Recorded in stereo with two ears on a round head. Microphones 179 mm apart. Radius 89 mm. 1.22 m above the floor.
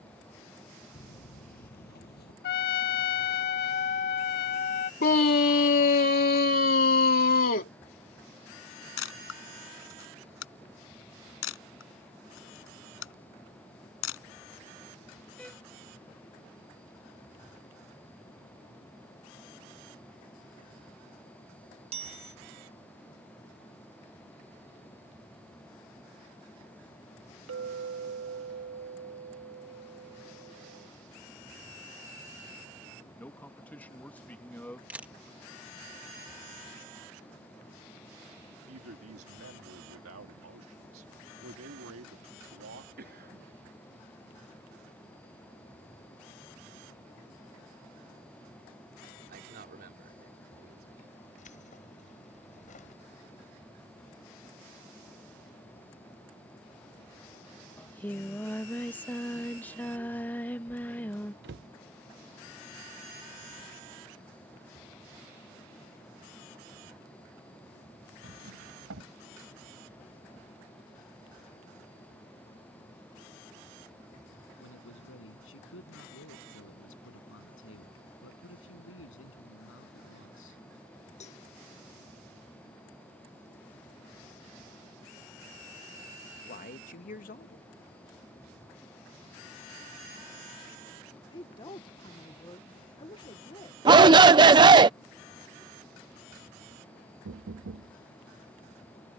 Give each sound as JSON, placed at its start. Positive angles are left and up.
{"t": 0.9, "sound": "footsteps", "side_deg": 30}
{"t": 2.4, "sound": "a trumpet", "side_deg": 50}
{"t": 5.0, "sound": "a scream", "side_deg": 50}
{"t": 9.0, "sound": "a camera shutter", "side_deg": 70}
{"t": 15.4, "sound": "a violin", "side_deg": 5}
{"t": 21.9, "sound": "a chime", "side_deg": -30}
{"t": 27.5, "sound": "a clink", "side_deg": -75}
{"t": 33.1, "sound": "a man speaking", "side_deg": 10}
{"t": 34.9, "sound": "a camera shutter", "side_deg": -10}
{"t": 38.7, "sound": "a man speaking", "side_deg": -80}
{"t": 43.0, "sound": "a cough", "side_deg": -50}
{"t": 49.3, "sound": "a man speaking", "side_deg": -50}
{"t": 51.4, "sound": "keys jangling", "side_deg": 40}
{"t": 57.8, "sound": "singing", "side_deg": 10}
{"t": 61.4, "sound": "a cupboard door", "side_deg": -55}
{"t": 68.2, "sound": "a drawer", "side_deg": -75}
{"t": 74.6, "sound": "a man speaking", "side_deg": 70}
{"t": 81.2, "sound": "a cowbell", "side_deg": 35}
{"t": 86.5, "sound": "a man speaking", "side_deg": 45}
{"t": 91.3, "sound": "a woman speaking", "side_deg": 20}
{"t": 93.8, "sound": "a shout", "side_deg": -20}
{"t": 97.2, "sound": "knocking", "side_deg": -60}